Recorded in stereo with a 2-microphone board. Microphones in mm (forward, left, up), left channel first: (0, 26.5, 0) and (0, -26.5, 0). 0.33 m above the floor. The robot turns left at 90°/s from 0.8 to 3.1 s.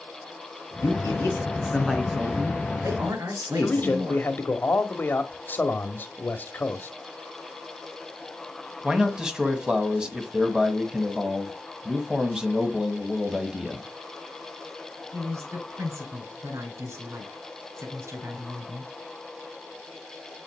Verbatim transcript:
To reach it, we had to go all the way up Ceylon's west coast. Why not destroy flowers if thereby we can evolve new forms ennobling the world idea? It is the principle that I dislike, said Mister Van der Linde.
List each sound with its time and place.
0.8 s a man speaking: 105° left, 3.5 m; by 4.2 s 100° right, 3.5 m
3.6 s a man speaking: 40° left (ahead or behind), 1.2 m
8.8 s a man speaking: 15° right (ahead or behind), 1.8 m
15.1 s a woman speaking: 65° right (ahead or behind), 3.5 m